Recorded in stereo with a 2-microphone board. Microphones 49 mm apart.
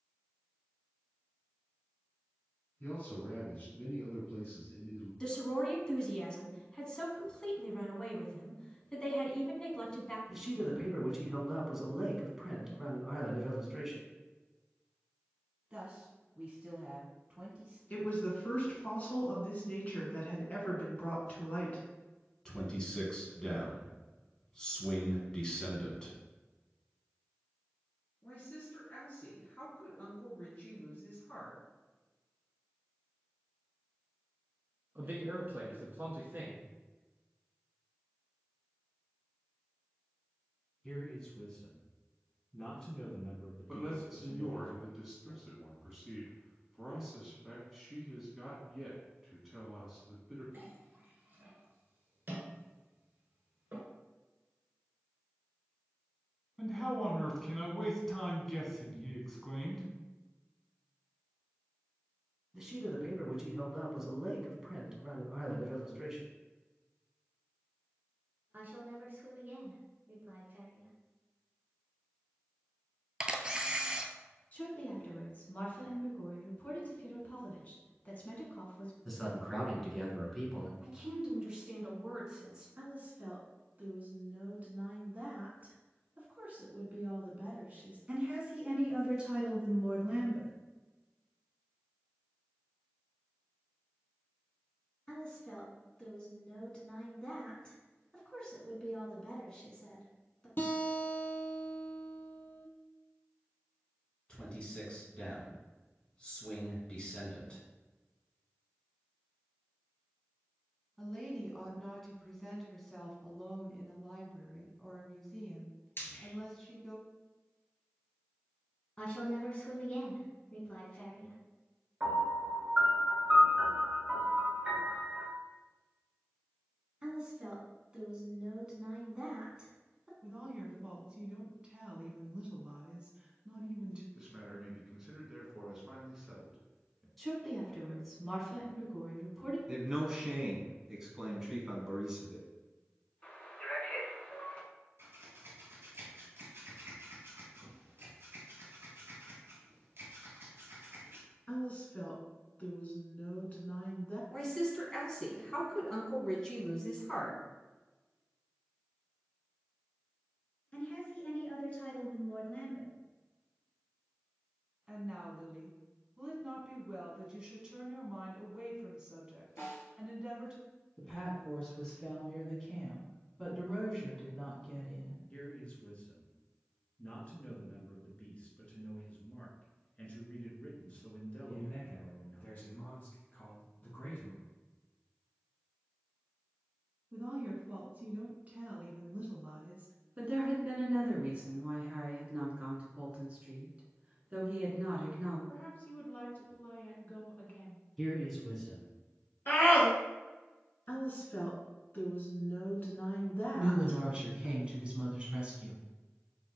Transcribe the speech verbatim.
He also ravaged many other places in Italy. The sorority enthusiasm had so completely run away with him that they had even neglected back. The sheet of the paper which he held up was a lake of print around an island of illustration. Thus, we still have twenty. It was the first fossil of this nature that had ever been brought to light. twenty-six down. Swing descendant. Why, Sister Elsie, how could Uncle Richie lose his harp? A big airplane is a clumsy thing. Here is wisdom. Not to know the number of the beast. But let the Signor and the distressed one proceed, for I suspect she has got yet to tell us the bitter... And how on earth can I waste time guessing? He exclaimed. The sheet of the paper which he held up was a lake of print around an island of illustration. I shall never swim again, replied Feria. Shortly afterwards, Marfa and Grigori reported to Fyodor Pavlovich that Smerdyakov was the sudden crowding together of people. I can't understand a word, sis. Alice felt there was no denying that. Of course it would be all the better, she said. And has he any other title than Lord Lambeth? Alice felt there was no denying that. Of course it would be all the better, she said. But twenty-six down. Swing descendant. A lady ought not to present herself alone in a library or a museum unless she goes. I shall never swim again, replied Feria. Alice felt there was no denying that. With all your faults, you don't tell even little lies, not even to... This matter may be considered, therefore, as finally settled. Shortly afterwards, Marfa and Grigori reported... They've no shame, exclaimed Trifon Borisovich. Direct hit. Alice felt there was no denying that. Why, Sister Elsie, how could Uncle Richie lose his harp? And has he any other title than Lord Lambeth? And now, Lily, will it not be well that you should turn your mind away from the subject and endeavor to... The pack horse was found near the camp, but Derosier did not get in. Here is wisdom. Not to know the number of the beast, but to know his mark, and to read it written so indelible. In Mecca, there's a mosque called the Great One. With all your faults, you don't tell even little lies. But there had been another reason why Harry had not gone to Bolton Street, though he had not acknowledged. Perhaps he would like to play at Go again. Here is wisdom. Ow! Alice felt there was no denying that. Newland Archer came to his mother's rescue.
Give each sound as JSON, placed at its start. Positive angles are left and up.
{"t": 2.8, "sound": "a man speaking", "side_deg": 35, "distance_m": 1.9}
{"t": 5.2, "sound": "a woman speaking", "side_deg": 20, "distance_m": 1.1}
{"t": 10.3, "sound": "a man speaking", "side_deg": -10, "distance_m": 1.1}
{"t": 15.7, "sound": "a woman speaking", "side_deg": -25, "distance_m": 1.1}
{"t": 17.9, "sound": "a woman speaking", "side_deg": 35, "distance_m": 1.7}
{"t": 22.4, "sound": "a man speaking", "side_deg": 15, "distance_m": 1.2}
{"t": 28.2, "sound": "a woman speaking", "side_deg": 40, "distance_m": 1.3}
{"t": 35.0, "sound": "a man speaking", "side_deg": -45, "distance_m": 1.4}
{"t": 40.8, "sound": "a man speaking", "side_deg": 15, "distance_m": 1.2}
{"t": 43.7, "sound": "a man speaking", "side_deg": 0, "distance_m": 1.5}
{"t": 50.5, "sound": "a clink", "side_deg": -45, "distance_m": 1.6}
{"t": 56.6, "sound": "a man speaking", "side_deg": 5, "distance_m": 1.0}
{"t": 62.5, "sound": "a man speaking", "side_deg": -10, "distance_m": 1.1}
{"t": 68.5, "sound": "a woman speaking", "side_deg": -45, "distance_m": 1.5}
{"t": 73.2, "sound": "a camera shutter", "side_deg": -20, "distance_m": 0.5}
{"t": 74.5, "sound": "a woman speaking", "side_deg": 35, "distance_m": 1.4}
{"t": 79.0, "sound": "a man speaking", "side_deg": 0, "distance_m": 1.4}
{"t": 80.8, "sound": "a woman speaking", "side_deg": -20, "distance_m": 1.8}
{"t": 82.8, "sound": "a woman speaking", "side_deg": -35, "distance_m": 1.8}
{"t": 88.1, "sound": "a woman speaking", "side_deg": -25, "distance_m": 1.4}
{"t": 95.1, "sound": "a woman speaking", "side_deg": 20, "distance_m": 1.9}
{"t": 100.6, "sound": "a guitar", "side_deg": 50, "distance_m": 0.9}
{"t": 104.3, "sound": "a man speaking", "side_deg": 25, "distance_m": 1.5}
{"t": 111.0, "sound": "a woman speaking", "side_deg": 5, "distance_m": 1.2}
{"t": 116.0, "sound": "frying", "side_deg": 55, "distance_m": 1.0}
{"t": 119.0, "sound": "a woman speaking", "side_deg": 30, "distance_m": 1.4}
{"t": 122.0, "sound": "a piano", "side_deg": -20, "distance_m": 2.0}
{"t": 127.0, "sound": "a woman speaking", "side_deg": -20, "distance_m": 1.5}
{"t": 130.2, "sound": "a woman speaking", "side_deg": -20, "distance_m": 1.1}
{"t": 134.2, "sound": "a man speaking", "side_deg": -10, "distance_m": 1.5}
{"t": 137.2, "sound": "a woman speaking", "side_deg": 0, "distance_m": 1.3}
{"t": 139.7, "sound": "a man speaking", "side_deg": -10, "distance_m": 1.2}
{"t": 143.2, "sound": "a man speaking", "side_deg": 30, "distance_m": 1.3}
{"t": 145.0, "sound": "scissors", "side_deg": -60, "distance_m": 1.7}
{"t": 151.5, "sound": "a woman speaking", "side_deg": 30, "distance_m": 1.3}
{"t": 154.3, "sound": "a woman speaking", "side_deg": 15, "distance_m": 1.3}
{"t": 160.7, "sound": "a woman speaking", "side_deg": 30, "distance_m": 1.8}
{"t": 164.9, "sound": "a woman speaking", "side_deg": -20, "distance_m": 1.1}
{"t": 169.6, "sound": "a snare drum", "side_deg": 60, "distance_m": 1.8}
{"t": 171.0, "sound": "a woman speaking", "side_deg": 10, "distance_m": 1.6}
{"t": 175.3, "sound": "a man speaking", "side_deg": 30, "distance_m": 1.6}
{"t": 181.5, "sound": "a man speaking", "side_deg": 35, "distance_m": 1.5}
{"t": 187.1, "sound": "a woman speaking", "side_deg": -35, "distance_m": 1.4}
{"t": 190.2, "sound": "a woman speaking", "side_deg": -30, "distance_m": 1.5}
{"t": 195.5, "sound": "a woman speaking", "side_deg": 40, "distance_m": 1.8}
{"t": 198.0, "sound": "a man speaking", "side_deg": 0, "distance_m": 1.1}
{"t": 199.5, "sound": "a scream", "side_deg": 55, "distance_m": 1.8}
{"t": 200.9, "sound": "a woman speaking", "side_deg": 45, "distance_m": 1.5}
{"t": 203.5, "sound": "a woman speaking", "side_deg": -25, "distance_m": 1.3}